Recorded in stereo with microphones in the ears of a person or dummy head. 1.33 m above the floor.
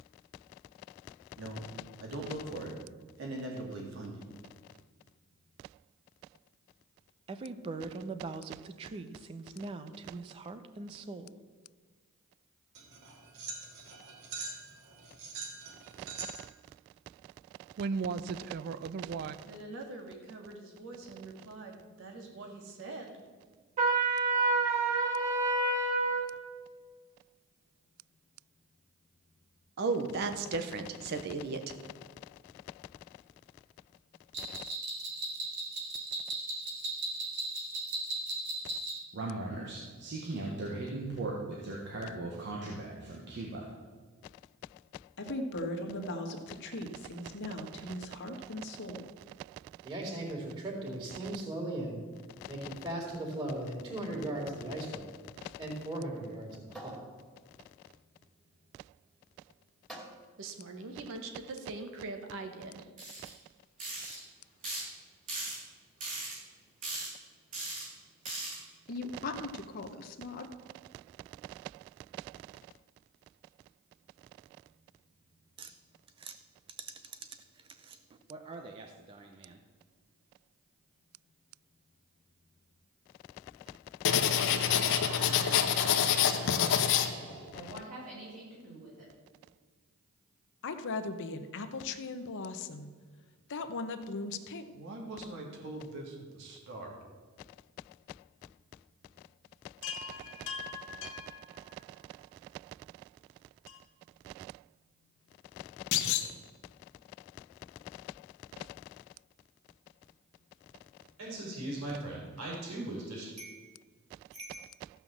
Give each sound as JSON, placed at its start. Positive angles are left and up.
{"t": 1.4, "sound": "a man speaking", "side_deg": -65, "distance_m": 3.0}
{"t": 7.3, "sound": "a woman speaking", "side_deg": -30, "distance_m": 0.9}
{"t": 12.8, "sound": "cutlery clinking", "side_deg": -70, "distance_m": 3.0}
{"t": 17.8, "sound": "a woman speaking", "side_deg": -55, "distance_m": 0.6}
{"t": 19.5, "sound": "a woman speaking", "side_deg": -70, "distance_m": 2.0}
{"t": 23.8, "sound": "a trumpet", "side_deg": -40, "distance_m": 2.0}
{"t": 29.8, "sound": "a woman speaking", "side_deg": -55, "distance_m": 1.2}
{"t": 34.3, "sound": "a bell", "side_deg": -60, "distance_m": 1.6}
{"t": 39.1, "sound": "a man speaking", "side_deg": -60, "distance_m": 1.6}
{"t": 45.2, "sound": "a woman speaking", "side_deg": 65, "distance_m": 1.7}
{"t": 49.8, "sound": "a man speaking", "side_deg": -25, "distance_m": 3.5}
{"t": 56.8, "sound": "a cupboard door", "side_deg": -5, "distance_m": 2.5}
{"t": 60.4, "sound": "a woman speaking", "side_deg": -70, "distance_m": 1.8}
{"t": 63.0, "sound": "a rattle", "side_deg": -45, "distance_m": 5.0}
{"t": 68.9, "sound": "a woman speaking", "side_deg": 55, "distance_m": 1.0}
{"t": 75.6, "sound": "tapping", "side_deg": -30, "distance_m": 0.6}
{"t": 78.3, "sound": "a man speaking", "side_deg": -30, "distance_m": 0.9}
{"t": 84.0, "sound": "writing", "side_deg": 70, "distance_m": 0.8}
{"t": 87.5, "sound": "a woman speaking", "side_deg": -45, "distance_m": 6.0}
{"t": 90.6, "sound": "a woman speaking", "side_deg": 70, "distance_m": 1.0}
{"t": 94.7, "sound": "a man speaking", "side_deg": -70, "distance_m": 3.0}
{"t": 99.8, "sound": "a chime", "side_deg": 75, "distance_m": 2.5}
{"t": 105.9, "sound": "a clunk", "side_deg": 65, "distance_m": 0.9}
{"t": 111.2, "sound": "a man speaking", "side_deg": -90, "distance_m": 4.5}
{"t": 113.4, "sound": "a bell", "side_deg": -35, "distance_m": 1.7}